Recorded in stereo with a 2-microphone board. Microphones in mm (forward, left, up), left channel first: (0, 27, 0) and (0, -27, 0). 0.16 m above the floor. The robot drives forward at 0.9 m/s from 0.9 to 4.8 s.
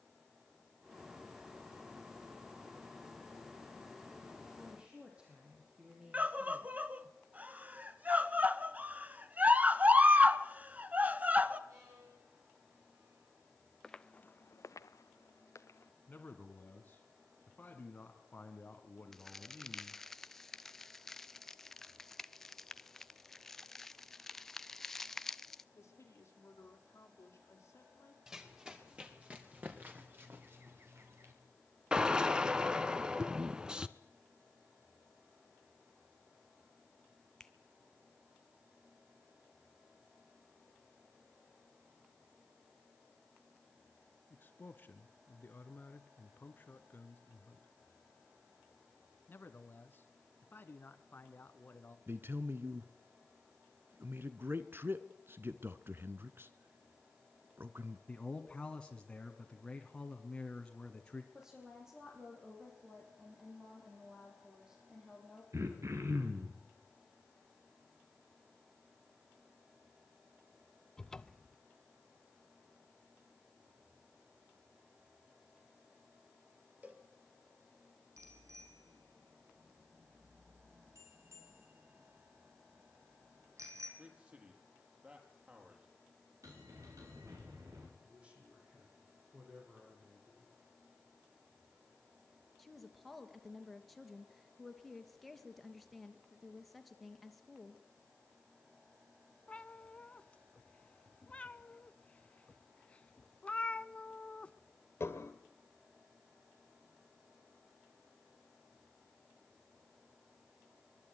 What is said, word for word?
In the short term, you remain afloat. Nevertheless, if I do not find out what it all means, this hideous murder accomplished, I set my... Expulsion of the automatic and pump shotguns and Hunt. Nevertheless, if I do not find out what it all... They tell me you, you made a great trip to get Doctor Hendricks. Broken... The old palace is there, but the Great Hall of Mirrors where the tree... But Sir Lancelot rode over Thorpe and Enlong in the Wild Forest and held no... Great city, vast powers. I wish you were happy, whatever I may do. She was appalled at the number of children who appeared scarcely to understand that there was such a thing as school.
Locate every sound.
4.6 s a woman speaking: 20° right (ahead or behind), 5 m
6.1 s a scream: 30° right (ahead or behind), 1.6 m
11.7 s a violin: 60° right (ahead or behind), 9 m
13.8 s footsteps: 5° left (ahead or behind), 1.1 m; by 15.9 s 55° left (ahead or behind), 2 m
16.1 s a man speaking: 30° left (ahead or behind), 1.9 m
19.1 s a crack: 10° left (ahead or behind), 0.5 m
25.8 s a woman speaking: 55° left (ahead or behind), 5 m
28.3 s running footsteps: 10° right (ahead or behind), 4.5 m; by 31.3 s 55° right (ahead or behind), 4.5 m
31.9 s a drill: 15° right (ahead or behind), 1.0 m
37.4 s a finger snap: 10° left (ahead or behind), 1.3 m
44.3 s a man speaking: 40° left (ahead or behind), 1.9 m
49.3 s a man speaking: 40° left (ahead or behind), 1.4 m
52.1 s a man speaking: 45° right (ahead or behind), 1.5 m
58.1 s a man speaking: 15° left (ahead or behind), 1.9 m
61.3 s a woman speaking: 10° right (ahead or behind), 7.5 m
65.5 s throat clearing: 60° right (ahead or behind), 3 m
71.0 s a cupboard door: 10° left (ahead or behind), 0.6 m
76.8 s a cowbell: 30° right (ahead or behind), 3 m
78.2 s a bicycle bell: 80° right, 4.5 m
84.0 s a man speaking: 25° right (ahead or behind), 5.5 m
86.4 s a bell: 80° right, 7 m
88.0 s a man speaking: 20° right (ahead or behind), 7 m
92.6 s a woman speaking: centre (ahead or behind), 2.5 m
99.5 s a cat meowing: 25° left (ahead or behind), 0.9 m
105.0 s dishes clattering: 55° left (ahead or behind), 2.5 m